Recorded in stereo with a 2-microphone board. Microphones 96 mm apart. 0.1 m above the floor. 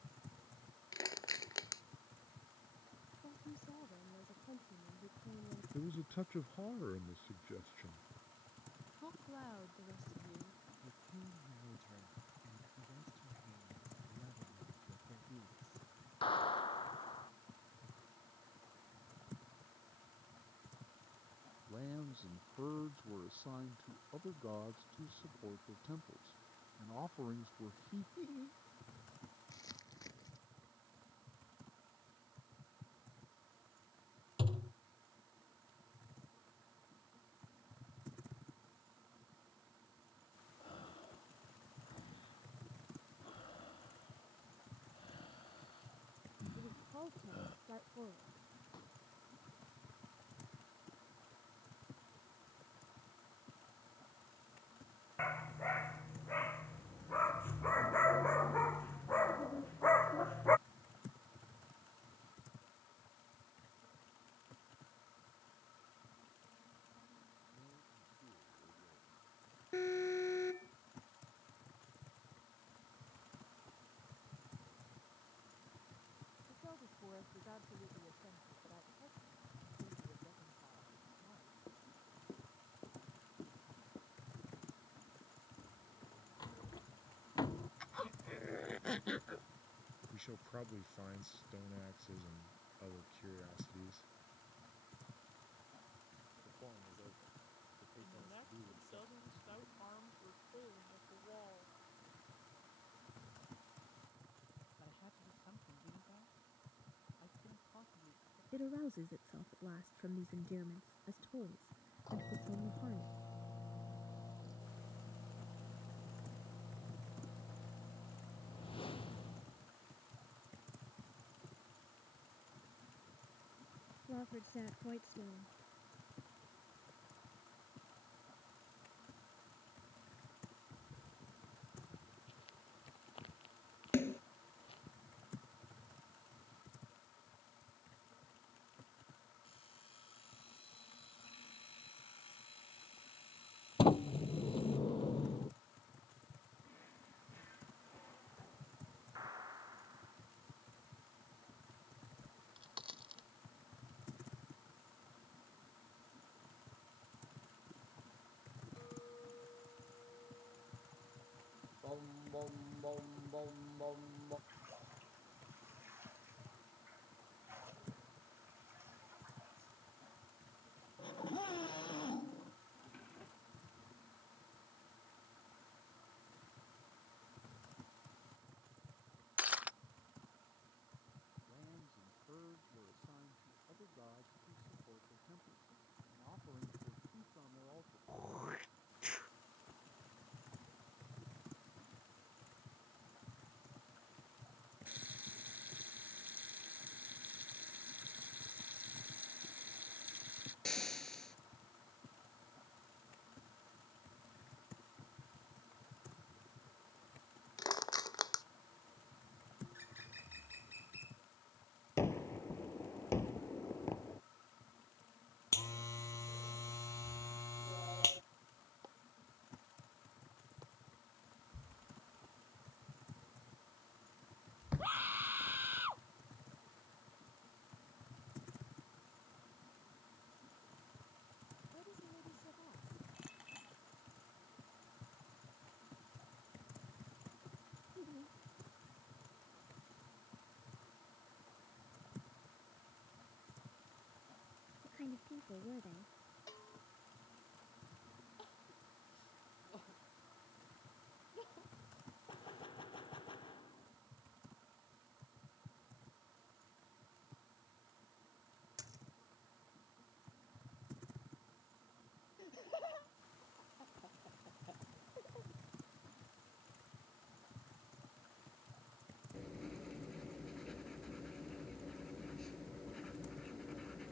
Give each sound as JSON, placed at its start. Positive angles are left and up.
{"t": 0.9, "sound": "crushing", "side_deg": 40}
{"t": 3.2, "sound": "a woman speaking", "side_deg": 75}
{"t": 5.7, "sound": "a man speaking", "side_deg": 20}
{"t": 9.0, "sound": "a woman speaking", "side_deg": 5}
{"t": 10.8, "sound": "a woman speaking", "side_deg": 0}
{"t": 16.2, "sound": "a gunshot", "side_deg": 70}
{"t": 21.7, "sound": "a man speaking", "side_deg": -15}
{"t": 28.2, "sound": "laughter", "side_deg": 20}
{"t": 29.5, "sound": "crumpling", "side_deg": 40}
{"t": 34.4, "sound": "a thud", "side_deg": -70}
{"t": 40.6, "sound": "a gasp", "side_deg": 65}
{"t": 46.6, "sound": "a woman speaking", "side_deg": -50}
{"t": 48.7, "sound": "a pop", "side_deg": 50}
{"t": 55.2, "sound": "a dog barking", "side_deg": 25}
{"t": 67.5, "sound": "a man speaking", "side_deg": 80}
{"t": 69.7, "sound": "an alarm", "side_deg": 35}
{"t": 76.5, "sound": "a woman speaking", "side_deg": 10}
{"t": 81.7, "sound": "footsteps", "side_deg": 35}
{"t": 85.6, "sound": "a door slam", "side_deg": 45}
{"t": 87.8, "sound": "a zipper", "side_deg": 10}
{"t": 90.1, "sound": "a man speaking", "side_deg": -5}
{"t": 96.5, "sound": "a man speaking", "side_deg": -35}
{"t": 98.0, "sound": "a woman speaking", "side_deg": 85}
{"t": 104.8, "sound": "a man speaking", "side_deg": 60}
{"t": 108.5, "sound": "a woman speaking", "side_deg": -25}
{"t": 112.1, "sound": "a microwave", "side_deg": 40}
{"t": 118.4, "sound": "a whoosh", "side_deg": 70}
{"t": 124.1, "sound": "a woman speaking", "side_deg": 25}
{"t": 130.8, "sound": "footsteps", "side_deg": 90}
{"t": 133.9, "sound": "a snare drum", "side_deg": 25}
{"t": 139.4, "sound": "an alarm clock", "side_deg": 80}
{"t": 143.8, "sound": "a sliding door", "side_deg": 65}
{"t": 146.6, "sound": "a drawer", "side_deg": 25}
{"t": 149.2, "sound": "a gunshot", "side_deg": -40}
{"t": 152.2, "sound": "a crack", "side_deg": -70}
{"t": 158.8, "sound": "a clink", "side_deg": 50}
{"t": 161.8, "sound": "singing", "side_deg": -60}
{"t": 164.5, "sound": "a splash", "side_deg": -25}
{"t": 171.0, "sound": "a scream", "side_deg": 55}
{"t": 172.7, "sound": "a drawer", "side_deg": 10}
{"t": 179.4, "sound": "breaking glass", "side_deg": -15}
{"t": 181.5, "sound": "a man speaking", "side_deg": -40}
{"t": 188.1, "sound": "throat clearing", "side_deg": -10}
{"t": 194.8, "sound": "a running tap", "side_deg": -20}
{"t": 200.7, "sound": "frying", "side_deg": 5}
{"t": 207.6, "sound": "crushing", "side_deg": 45}
{"t": 209.6, "sound": "a bird", "side_deg": -25}
{"t": 212.0, "sound": "a gunshot", "side_deg": 30}
{"t": 215.5, "sound": "a buzzer", "side_deg": 35}
{"t": 218.8, "sound": "chopping", "side_deg": -45}
{"t": 221.5, "sound": "a thud", "side_deg": -15}
{"t": 224.8, "sound": "a scream", "side_deg": -20}
{"t": 231.7, "sound": "a woman speaking", "side_deg": 80}
{"t": 233.1, "sound": "a clink", "side_deg": -10}
{"t": 237.9, "sound": "laughter", "side_deg": -55}
{"t": 244.8, "sound": "a woman speaking", "side_deg": 10}
{"t": 246.5, "sound": "a bell", "side_deg": 40}
{"t": 248.4, "sound": "crying", "side_deg": 70}
{"t": 252.3, "sound": "a gunshot", "side_deg": 60}
{"t": 258.8, "sound": "a splash", "side_deg": -40}
{"t": 262.4, "sound": "laughter", "side_deg": 50}
{"t": 269.3, "sound": "writing", "side_deg": 5}